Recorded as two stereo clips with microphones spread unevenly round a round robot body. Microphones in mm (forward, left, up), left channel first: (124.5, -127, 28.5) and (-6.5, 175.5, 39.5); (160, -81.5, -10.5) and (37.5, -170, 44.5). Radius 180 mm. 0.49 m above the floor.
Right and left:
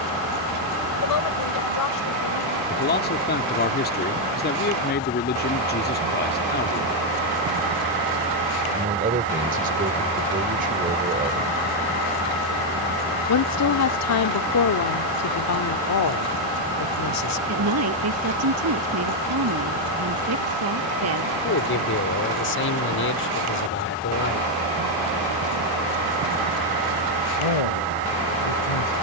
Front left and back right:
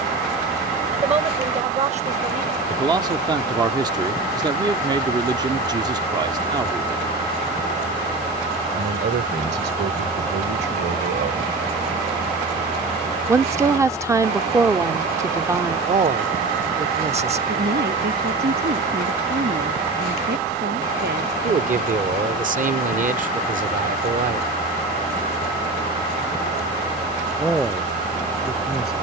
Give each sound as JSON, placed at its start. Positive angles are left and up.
{"t": 0.9, "sound": "a woman speaking", "azimuth_deg": -90}
{"t": 2.7, "sound": "a man speaking", "azimuth_deg": -70}
{"t": 8.7, "sound": "a man speaking", "azimuth_deg": 180}
{"t": 13.3, "sound": "a woman speaking", "azimuth_deg": -60}
{"t": 15.9, "sound": "a man speaking", "azimuth_deg": -85}
{"t": 17.5, "sound": "a woman speaking", "azimuth_deg": 165}
{"t": 21.4, "sound": "a man speaking", "azimuth_deg": -110}
{"t": 27.4, "sound": "a man speaking", "azimuth_deg": -60}